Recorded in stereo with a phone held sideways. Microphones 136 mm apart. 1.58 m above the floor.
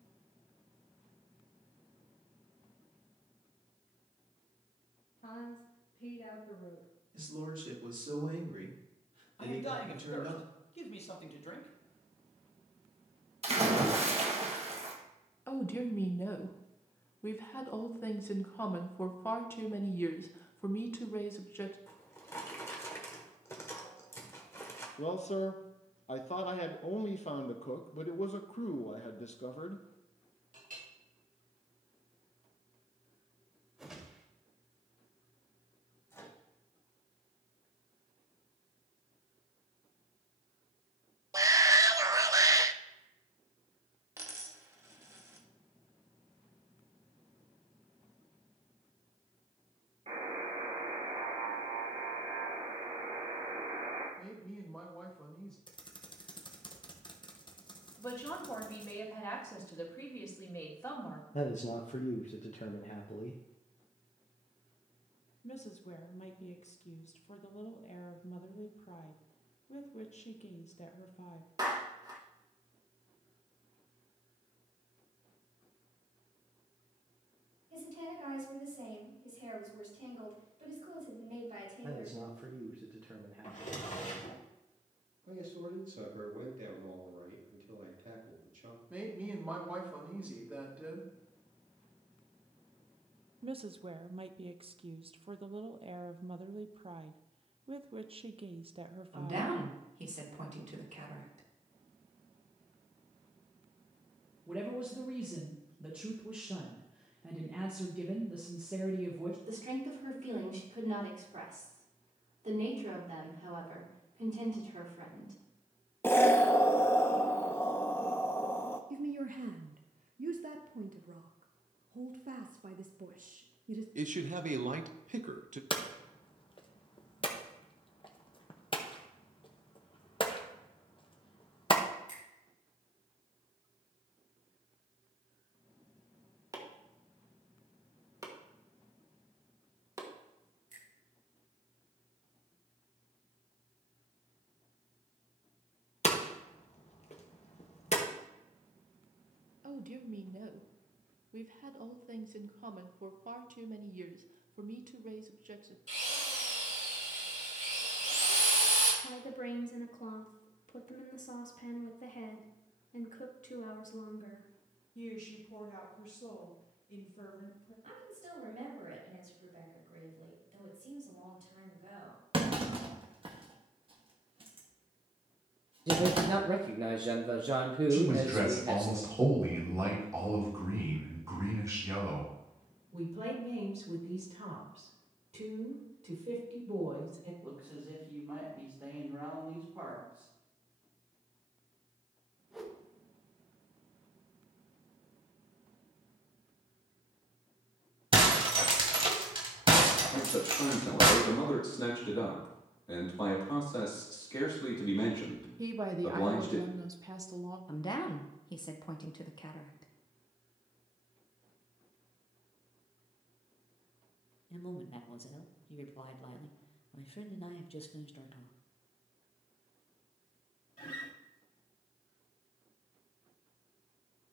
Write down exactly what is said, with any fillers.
Hans paid out the road. His lordship was so angry that I am he dying of thirst. Up. Give me something to drink. Oh, dear me, no. We've had all things in common for far too many years for me to raise object. Well, sir, I thought I had only found a cook, but it was a crew I had discovered. But John Hornby may have had access to the previously made thumb mark. That is not for you to determine happily. Missus Ware might be excused for the little air of motherly pride with which she gazed at her five. His satanic eyes were the same, his hair was worse tangled, but his clothes had been made by a tailor. That is not for you to determine happily. My assorted supper went down all right until I tackled the chunk. Made me and my wife uneasy, that did. Missus Ware might be excused for the little air of motherly pride with which she gazed at her father. I'm down, he said, pointing to the cataract. Whatever was the reason, the truth was shunned, and an answer given, the sincerity of which... The strength of her feelings she could not express. The nature of them, however, contented her friend. Give me your hand. Use that point of rock. Hold fast by this bush. It is... It should have a light picker to... Oh, dear me, no. We've had all things in common for far too many years for me to raise objections. Tie the brains in a cloth, put them in the saucepan with the head, and cook two hours longer. Here she poured out her soul in fervent prayer. I can still remember it, answered Rebecca gravely, though it seems a long time ago. They did not recognize Jean Valjean, who she was dressed almost wholly in light olive green and greenish yellow. We played games with these tops. Two to fifty boys. It looks as if you might be staying around these parts. At such times, however, the mother snatched it up, and by a process scarcely to be mentioned, he by the eye of Lemnos passed along. I'm down, he said, pointing to the cataract. A moment, mademoiselle, he replied lightly. My friend and I have just finished our talk.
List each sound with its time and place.
5.2 s a woman speaking: 75° left (ahead or behind), 1.4 m
7.1 s a man speaking: 80° right, 2.5 m
9.4 s a man speaking: 50° left (ahead or behind), 1.3 m
13.4 s a splash: 50° right (ahead or behind), 1.5 m
15.5 s a woman speaking: 15° left (ahead or behind), 0.9 m
21.9 s a drawer: 20° left (ahead or behind), 1.4 m
25.0 s a man speaking: 55° left (ahead or behind), 0.6 m
30.5 s a clink: 70° right (ahead or behind), 2.5 m
33.8 s a whoosh: 5° right (ahead or behind), 2 m
36.1 s a microwave: 20° left (ahead or behind), 1.5 m
41.3 s a shout: 25° right (ahead or behind), 0.5 m
44.2 s a dropped coin: 20° right (ahead or behind), 1.0 m
50.1 s a buzzer: 55° right (ahead or behind), 2.5 m
54.2 s a woman speaking: 5° left (ahead or behind), 1.3 m
55.7 s typing on a keyboard: 35° left (ahead or behind), 0.9 m
58.0 s a woman speaking: 25° left (ahead or behind), 2.0 m
61.3 s a man speaking: 60° left (ahead or behind), 0.7 m
65.4 s a woman speaking: 55° left (ahead or behind), 1.1 m
71.6 s a clap: 30° right (ahead or behind), 1.5 m
77.7 s a woman speaking: 75° right (ahead or behind), 5 m
81.8 s a man speaking: 25° right (ahead or behind), 1.2 m
83.4 s a drawer: 65° left (ahead or behind), 1.8 m
85.3 s a man speaking: 75° right (ahead or behind), 2.5 m
88.9 s a woman speaking: 10° right (ahead or behind), 2 m
93.4 s a woman speaking: 45° right (ahead or behind), 0.6 m
99.1 s a woman speaking: 60° right (ahead or behind), 2 m
104.5 s a woman speaking: 10° right (ahead or behind), 1.3 m
109.5 s a woman speaking: 70° right (ahead or behind), 3.5 m
116.0 s an explosion: 15° left (ahead or behind), 0.7 m
118.9 s a woman speaking: 80° right, 0.6 m
124.0 s a man speaking: 70° right (ahead or behind), 0.6 m
125.7 s hammering: 40° left (ahead or behind), 0.8 m
132.1 s a finger snap: 65° left (ahead or behind), 2.5 m
136.5 s chopping: 25° right (ahead or behind), 1.4 m
140.7 s a finger snap: 70° right (ahead or behind), 2.5 m
146.0 s hammering: 55° left (ahead or behind), 1.1 m
149.6 s a woman speaking: 80° right, 0.7 m
155.9 s a drill: 75° right (ahead or behind), 4.5 m
159.0 s a woman speaking: 70° left (ahead or behind), 1.3 m
164.9 s a woman speaking: 65° left (ahead or behind), 2.5 m
167.8 s a woman speaking: 75° right (ahead or behind), 4.5 m
172.3 s a clunk: 40° right (ahead or behind), 1.2 m
175.9 s a man speaking: 30° right (ahead or behind), 0.7 m
177.9 s a man speaking: 25° right (ahead or behind), 3.5 m
182.9 s a woman speaking: 55° right (ahead or behind), 3 m
187.4 s a man speaking: 25° right (ahead or behind), 2.5 m
192.5 s a whoosh: centre (ahead or behind), 1.6 m
198.1 s breaking glass: 40° right (ahead or behind), 1.8 m
200.1 s a man speaking: 35° left (ahead or behind), 2.5 m
205.6 s a woman speaking: 25° right (ahead or behind), 0.6 m
207.7 s a woman speaking: 30° left (ahead or behind), 0.7 m
214.5 s a woman speaking: 45° left (ahead or behind), 0.9 m
220.8 s a guitar: 80° left, 2.5 m